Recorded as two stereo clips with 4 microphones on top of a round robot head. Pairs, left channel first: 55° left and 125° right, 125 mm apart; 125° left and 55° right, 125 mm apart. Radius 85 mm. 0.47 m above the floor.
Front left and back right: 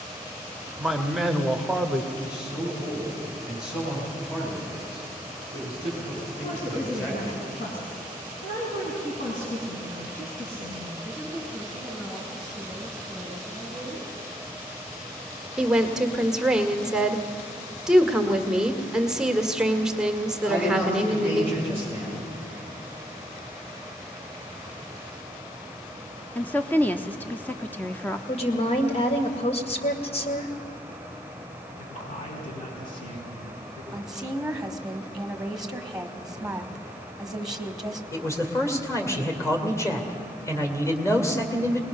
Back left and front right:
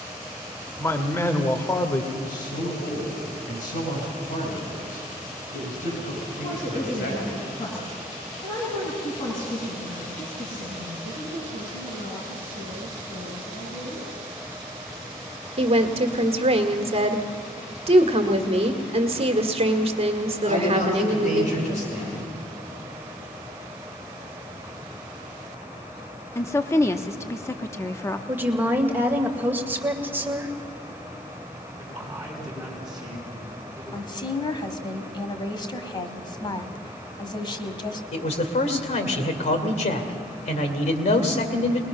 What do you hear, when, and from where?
0.8 s a man speaking: 145° left, 1.2 m
2.1 s a man speaking: 115° left, 8 m
6.4 s a woman speaking: 75° left, 4 m
11.0 s a woman speaking: 120° left, 7.5 m
15.6 s a woman speaking: 40° right, 1.7 m
20.4 s a man speaking: 100° left, 10 m
26.4 s a woman speaking: 105° left, 0.8 m
28.3 s a woman speaking: 20° left, 2 m
31.8 s a man speaking: 30° left, 4.5 m
33.9 s a woman speaking: 150° left, 1.5 m
38.1 s a man speaking: 120° left, 2.5 m